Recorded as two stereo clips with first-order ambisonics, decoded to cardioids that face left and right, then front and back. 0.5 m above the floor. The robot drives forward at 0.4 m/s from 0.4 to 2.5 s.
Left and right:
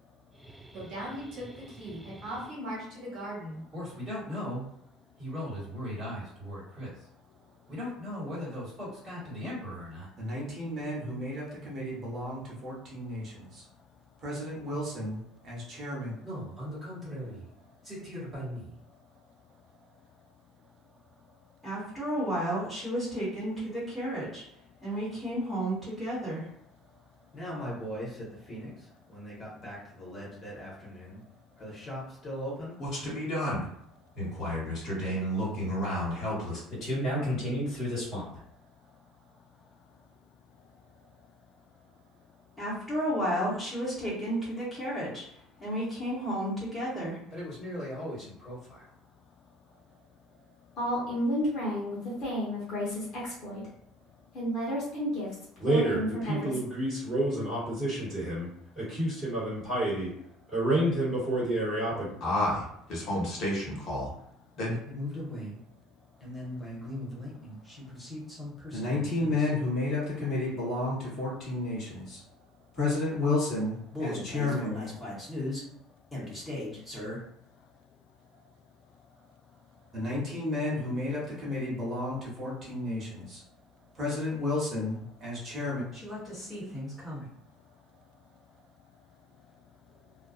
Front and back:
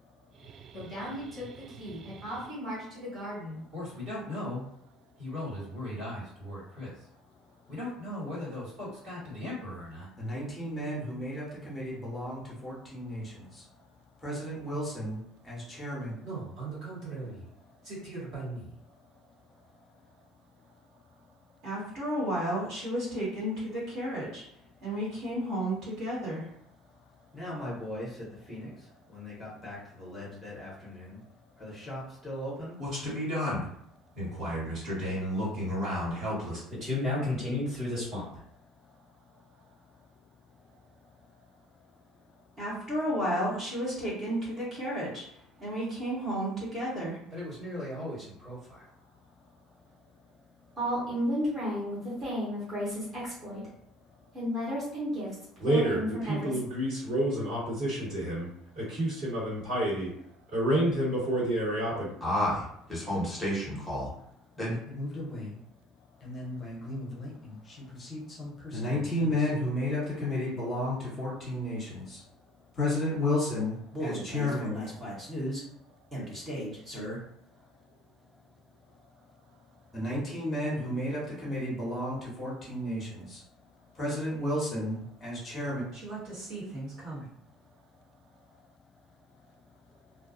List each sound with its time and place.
0.7 s a woman speaking: 75° right, 1.1 m; by 3.7 s 115° right, 1.2 m
3.7 s a man speaking: 165° right, 1.8 m
10.2 s a man speaking: 80° right, 0.7 m
16.2 s a man speaking: 165° right, 1.1 m
21.6 s a woman speaking: 175° left, 1.4 m
27.3 s a man speaking: 80° left, 0.8 m
32.8 s a man speaking: 140° left, 1.6 m
36.7 s a man speaking: 140° left, 1.8 m
42.6 s a woman speaking: 155° left, 0.7 m
47.3 s a man speaking: 145° left, 1.4 m
50.8 s a woman speaking: 120° left, 1.0 m
55.6 s a man speaking: 175° right, 1.6 m
62.2 s a man speaking: 85° left, 0.8 m
64.9 s a man speaking: 10° left, 0.7 m
68.7 s a man speaking: 55° left, 1.3 m
73.9 s a man speaking: 165° left, 0.7 m
79.9 s a man speaking: 75° right, 0.9 m
85.9 s a woman speaking: 175° left, 1.4 m